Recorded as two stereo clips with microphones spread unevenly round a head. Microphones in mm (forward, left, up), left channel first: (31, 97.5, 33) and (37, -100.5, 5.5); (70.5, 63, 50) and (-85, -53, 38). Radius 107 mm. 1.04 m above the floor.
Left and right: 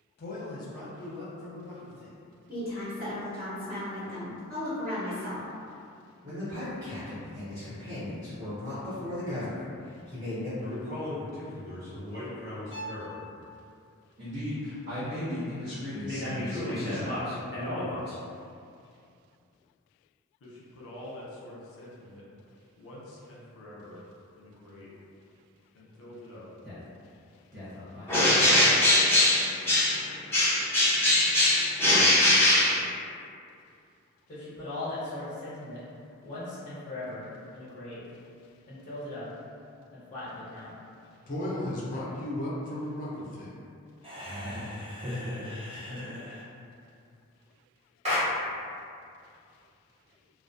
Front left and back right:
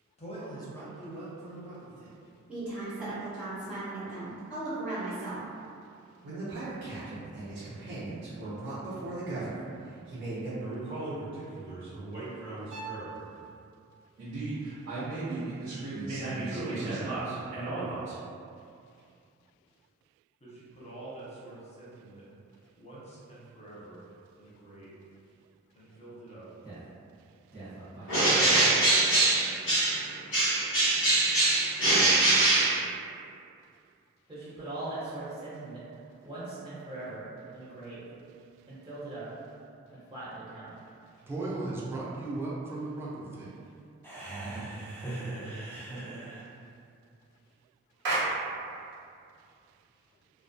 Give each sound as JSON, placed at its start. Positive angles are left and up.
{"t": 0.2, "sound": "a man speaking", "azimuth_deg": 80, "distance_m": 0.7}
{"t": 2.5, "sound": "a woman speaking", "azimuth_deg": -60, "distance_m": 1.3}
{"t": 6.2, "sound": "a man speaking", "azimuth_deg": -155, "distance_m": 0.7}
{"t": 10.6, "sound": "a man speaking", "azimuth_deg": -80, "distance_m": 1.6}
{"t": 12.7, "sound": "a violin", "azimuth_deg": 165, "distance_m": 0.5}
{"t": 14.2, "sound": "a man speaking", "azimuth_deg": -125, "distance_m": 0.7}
{"t": 16.1, "sound": "a man speaking", "azimuth_deg": -100, "distance_m": 1.2}
{"t": 20.4, "sound": "a man speaking", "azimuth_deg": 95, "distance_m": 0.7}
{"t": 26.6, "sound": "a man speaking", "azimuth_deg": -70, "distance_m": 1.6}
{"t": 28.1, "sound": "a bird", "azimuth_deg": 10, "distance_m": 0.9}
{"t": 34.3, "sound": "a man speaking", "azimuth_deg": 150, "distance_m": 0.7}
{"t": 41.3, "sound": "a man speaking", "azimuth_deg": 140, "distance_m": 0.5}
{"t": 44.0, "sound": "laughter", "azimuth_deg": -45, "distance_m": 0.6}
{"t": 48.0, "sound": "a clap", "azimuth_deg": -140, "distance_m": 0.9}